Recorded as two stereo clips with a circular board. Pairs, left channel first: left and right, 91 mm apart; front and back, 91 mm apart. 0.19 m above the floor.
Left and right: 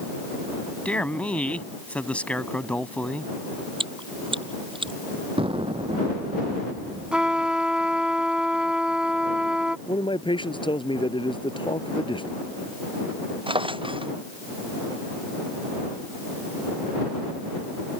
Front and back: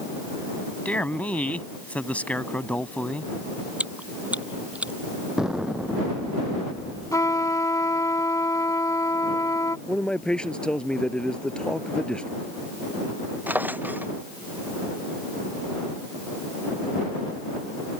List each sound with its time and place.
0.8 s a man speaking: 40° left
3.8 s chewing: 105° right
5.4 s an explosion: 100° right
7.1 s a trumpet: 15° right
9.9 s a man speaking: 80° left
13.5 s a drawer: 110° right